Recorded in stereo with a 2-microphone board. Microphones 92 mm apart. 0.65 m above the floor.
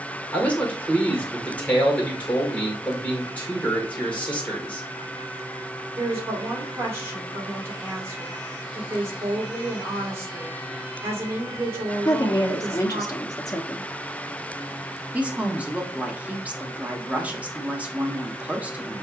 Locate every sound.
0.3 s a man speaking: 15° left (ahead or behind), 1.7 m
6.0 s a woman speaking: 30° right (ahead or behind), 2 m
12.1 s a woman speaking: 40° left (ahead or behind), 0.8 m
15.1 s a woman speaking: 15° right (ahead or behind), 0.9 m